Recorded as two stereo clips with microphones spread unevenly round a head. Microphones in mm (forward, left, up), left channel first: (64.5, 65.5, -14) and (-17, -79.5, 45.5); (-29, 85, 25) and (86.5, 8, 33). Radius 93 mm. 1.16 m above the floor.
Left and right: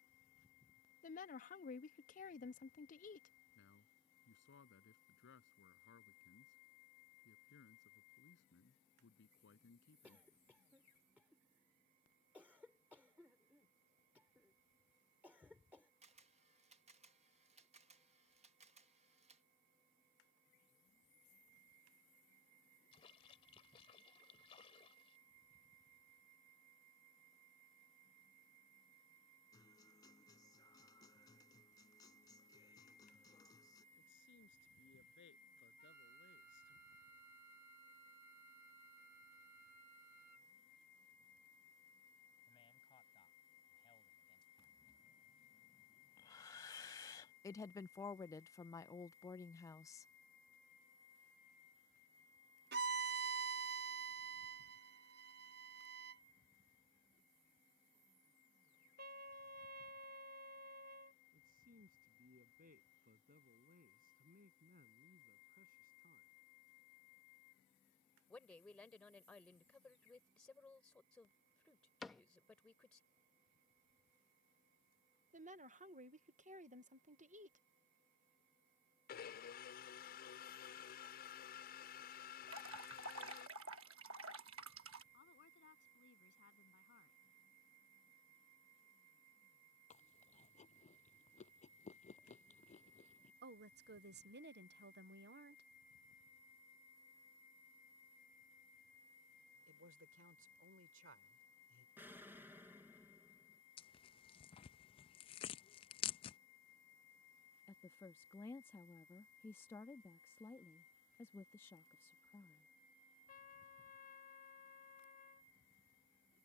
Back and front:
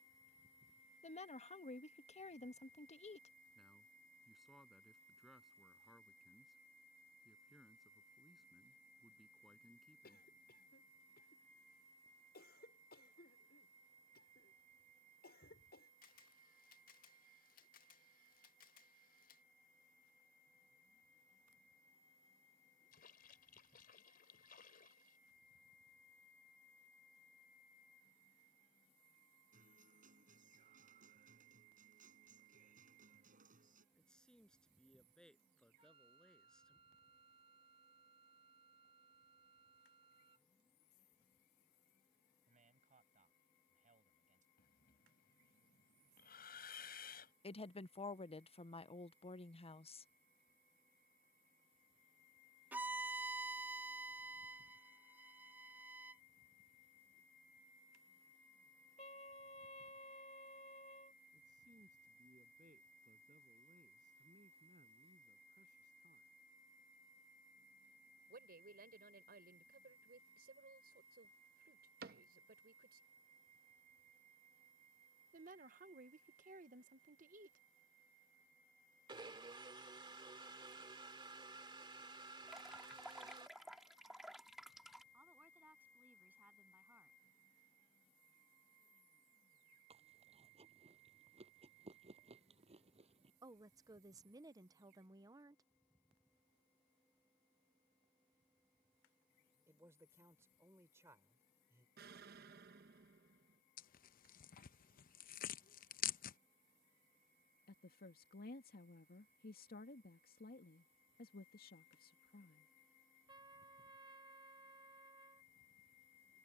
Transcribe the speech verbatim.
The men are hungry. We could carry them something to eat. Now, you saw that if the dress were a harlequin's, the appearance of a policeman would be quite in keeping. Seems to be a bait the devil lays. The man caught Doc and held him against him. It had been forwarded from my old boarding house. It seems to be a bait the devil lays to make men lose their precious time. One day we landed on an island covered with several sorts of fruit trees, but we could... The men are hungry. We could carry them something to eat. All the Orthodox believers have them by heart. Oh, let's go this minute and tell them we aren't. It was the Count's only child. At the first glance, however, he started back slightly, as with the shock of surprise.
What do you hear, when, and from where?
1.0 s a woman speaking: 105° left
3.5 s a man speaking: 55° left
10.0 s a cough: 155° left
16.0 s a camera shutter: straight behind
22.9 s a splash: 130° left
29.5 s a guitar: 10° right
34.0 s a man speaking: 60° left
35.8 s a flute: 95° right
42.5 s a man speaking: 5° right
44.6 s breathing: 135° left
47.4 s a woman speaking: 115° left
52.7 s a violin: 110° right
59.0 s a trumpet: 155° right
61.3 s a man speaking: 85° right
68.3 s a woman speaking: 25° right
72.0 s a cupboard door: 35° right
75.3 s a woman speaking: 65° right
79.1 s a blender: 20° left
82.5 s dripping: 120° right
85.1 s a woman speaking: 45° left
89.9 s chewing: 10° left
93.4 s a woman speaking: 95° right
99.7 s a man speaking: 110° right
102.0 s an explosion: 40° right
103.8 s tearing paper: 130° left
107.7 s a woman speaking: 140° left
113.3 s a trumpet: 20° left